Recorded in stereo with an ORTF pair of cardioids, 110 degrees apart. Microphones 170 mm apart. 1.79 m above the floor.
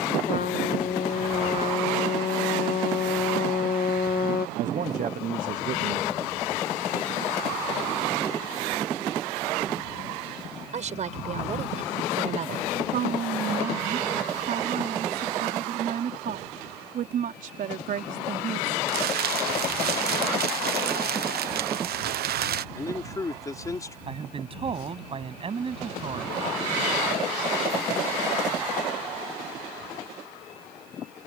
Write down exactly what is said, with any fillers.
There's one Japanese that's with me. I should like it being already. With much better grades than his. And in truth, this instrument I have been told by an eminent authority.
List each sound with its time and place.
0.3 s a trumpet: 60° left
4.6 s a man speaking: 50° right
10.7 s a woman speaking: 45° right
12.8 s a woman speaking: 55° right
18.9 s crumpling: 65° right
22.8 s a man speaking: 20° left
24.1 s a man speaking: 35° right